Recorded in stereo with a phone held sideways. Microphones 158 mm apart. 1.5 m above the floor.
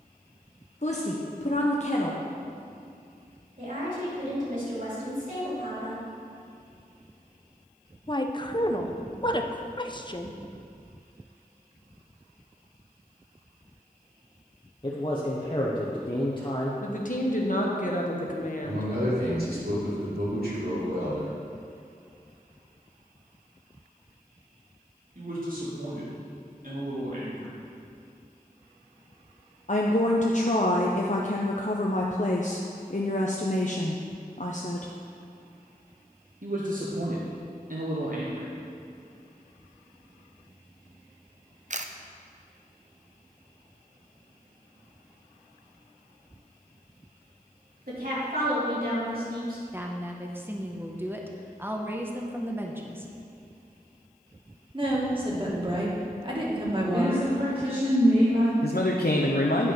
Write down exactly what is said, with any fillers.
Lucy, put on the kettle. They are to be put into Mister Weston's stable, Papa. Why, Colonel, what a question! It was imperative to gain time. But the team did not get under the command. Among other things, he spoke of the book which he wrote well. He was disappointed and a little angry. I am going to try if I can recover my place in your estimation, I said. He was disappointed and a little angry. The cat followed me down the steps. Damn singing will do it. I'll raise them from the benches. No, said Button Bright. I didn't come by way. It was a partition made by... His mother came and reminded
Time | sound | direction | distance
0.8 | a woman speaking | 45° left (ahead or behind) | 0.9 m
3.6 | a woman speaking | 55° right (ahead or behind) | 3.5 m
8.1 | a woman speaking | 30° left (ahead or behind) | 0.7 m
14.8 | a man speaking | 30° left (ahead or behind) | 0.9 m
16.8 | a woman speaking | 55° left (ahead or behind) | 1.3 m
18.6 | a man speaking | 75° right (ahead or behind) | 3.5 m
25.1 | a man speaking | 60° right (ahead or behind) | 2.5 m
29.7 | a woman speaking | 50° left (ahead or behind) | 0.6 m
36.4 | a man speaking | 60° right (ahead or behind) | 1.0 m
41.7 | a camera shutter | 50° right (ahead or behind) | 0.5 m
47.9 | a woman speaking | 70° right (ahead or behind) | 3 m
49.7 | a woman speaking | 15° right (ahead or behind) | 0.7 m
54.7 | a woman speaking | 30° right (ahead or behind) | 1.9 m
56.9 | a woman speaking | 75° right (ahead or behind) | 3 m
58.6 | a man speaking | 80° left | 0.7 m